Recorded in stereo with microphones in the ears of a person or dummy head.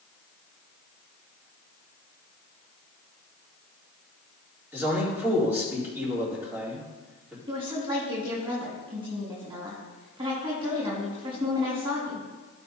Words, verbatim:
'Cause only fools speak evil of the clay. The "You are so like your dear brother," continued Isabella, "that I quite doted on you the first moment I saw you.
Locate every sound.
4.7 s a man speaking: 15° right (ahead or behind), 4 m
7.5 s a woman speaking: 25° right (ahead or behind), 2.5 m